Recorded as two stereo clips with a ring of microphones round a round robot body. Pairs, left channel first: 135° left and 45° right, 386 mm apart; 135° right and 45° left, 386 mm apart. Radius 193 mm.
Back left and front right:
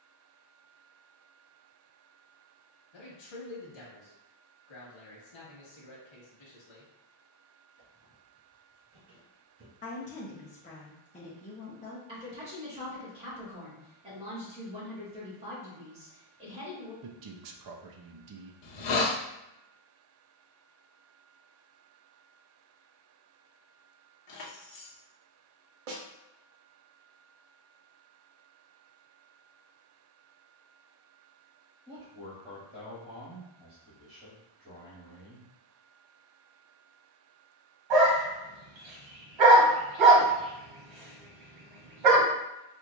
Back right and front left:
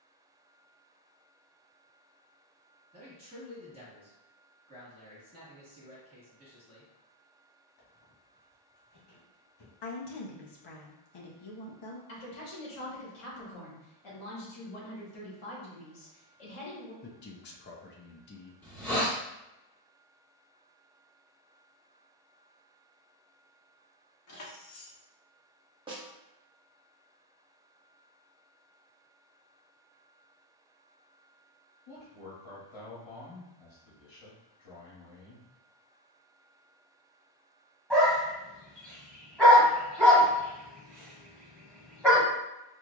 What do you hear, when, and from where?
2.9 s a man speaking: 120° left, 1.2 m
7.8 s a squeak: 105° right, 1.8 m
9.8 s a woman speaking: 155° right, 0.7 m
12.1 s a woman speaking: 120° right, 1.9 m
17.0 s a man speaking: 75° right, 0.5 m
18.6 s a hiss: 140° left, 1.0 m
24.3 s keys jangling: 175° left, 0.8 m
25.9 s a snare drum: 35° right, 0.9 m
31.9 s a man speaking: 130° right, 1.7 m
37.9 s a dog barking: 50° right, 1.4 m